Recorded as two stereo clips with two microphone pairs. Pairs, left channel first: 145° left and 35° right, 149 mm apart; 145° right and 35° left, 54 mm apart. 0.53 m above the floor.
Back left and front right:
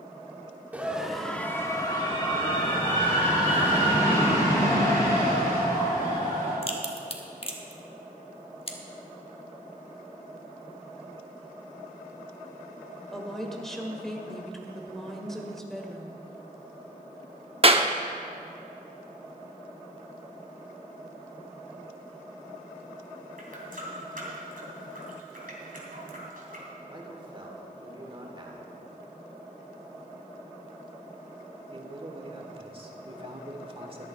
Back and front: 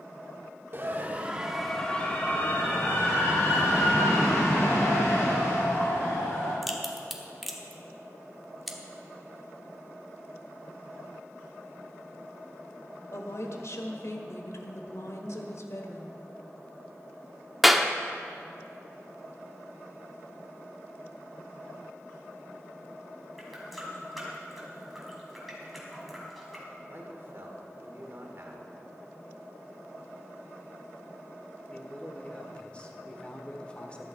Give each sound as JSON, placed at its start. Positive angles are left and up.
{"t": 0.7, "sound": "a scream", "azimuth_deg": 40, "distance_m": 1.4}
{"t": 6.6, "sound": "a crack", "azimuth_deg": 125, "distance_m": 1.1}
{"t": 13.1, "sound": "a woman speaking", "azimuth_deg": -130, "distance_m": 1.5}
{"t": 17.6, "sound": "a clap", "azimuth_deg": -55, "distance_m": 0.6}
{"t": 23.4, "sound": "a running tap", "azimuth_deg": -55, "distance_m": 2.5}
{"t": 26.9, "sound": "a man speaking", "azimuth_deg": 5, "distance_m": 1.8}
{"t": 31.7, "sound": "a man speaking", "azimuth_deg": -80, "distance_m": 1.4}